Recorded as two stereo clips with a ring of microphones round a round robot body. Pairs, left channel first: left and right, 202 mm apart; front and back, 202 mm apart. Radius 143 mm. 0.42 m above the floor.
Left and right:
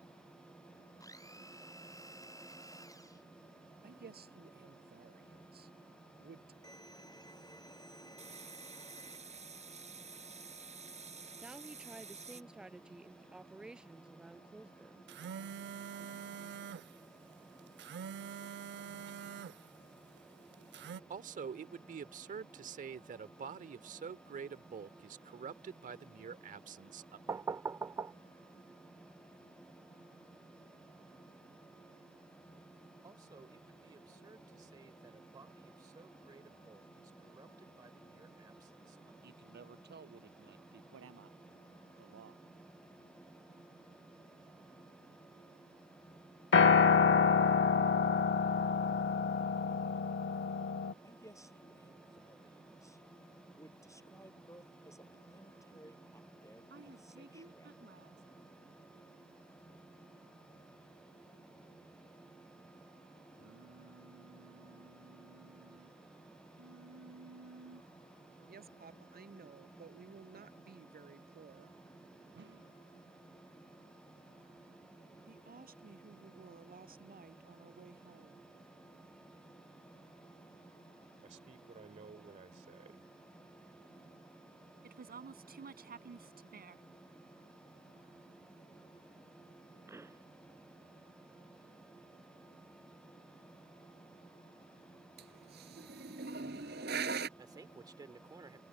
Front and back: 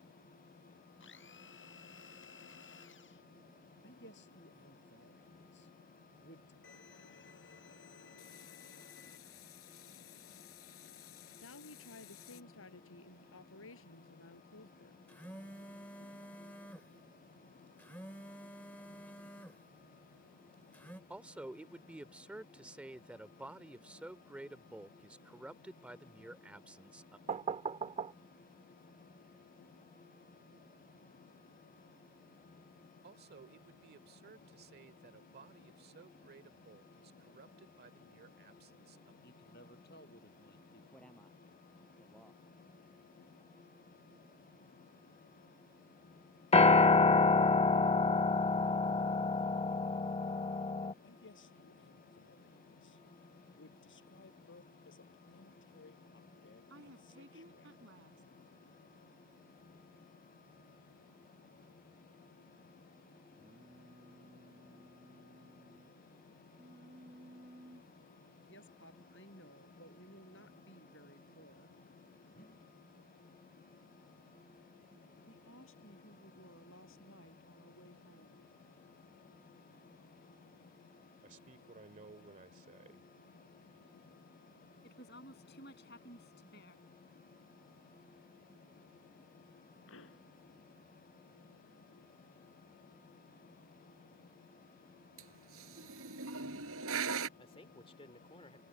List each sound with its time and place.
1.0 s a blender: 15° left
3.8 s a man speaking: 55° right
6.6 s a violin: 20° left
8.2 s frying: 35° right
11.4 s a woman speaking: 5° right
15.1 s a phone buzzing: 80° right
21.1 s a man speaking: 100° right
27.3 s knocking: 155° right
33.0 s a man speaking: 160° right
39.2 s a man speaking: 55° right
40.9 s a man speaking: 85° right
46.5 s a piano: 60° left
51.0 s a man speaking: 15° left
56.7 s a woman speaking: 140° right
63.4 s singing: 115° right
68.5 s a woman speaking: 50° right
72.3 s a whoosh: 60° right
75.3 s a woman speaking: 45° right
81.2 s a man speaking: 135° right
84.8 s a woman speaking: 50° right
89.9 s a pop: 15° right
95.2 s a toilet flushing: 145° right
97.4 s a man speaking: 40° right